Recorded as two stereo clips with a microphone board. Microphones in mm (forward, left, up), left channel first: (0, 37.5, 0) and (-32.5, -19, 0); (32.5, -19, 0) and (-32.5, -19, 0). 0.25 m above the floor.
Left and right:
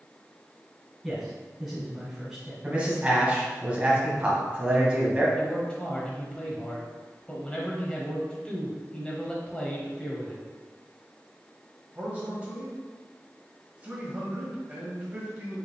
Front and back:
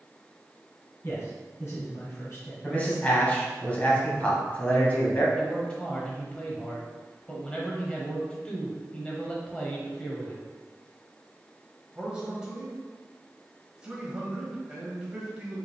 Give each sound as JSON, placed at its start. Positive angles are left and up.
{"t": 1.0, "sound": "a man speaking", "azimuth_deg": -30, "distance_m": 1.9}
{"t": 2.6, "sound": "a man speaking", "azimuth_deg": -55, "distance_m": 1.3}
{"t": 5.3, "sound": "a man speaking", "azimuth_deg": 30, "distance_m": 1.0}
{"t": 11.9, "sound": "a man speaking", "azimuth_deg": -130, "distance_m": 1.4}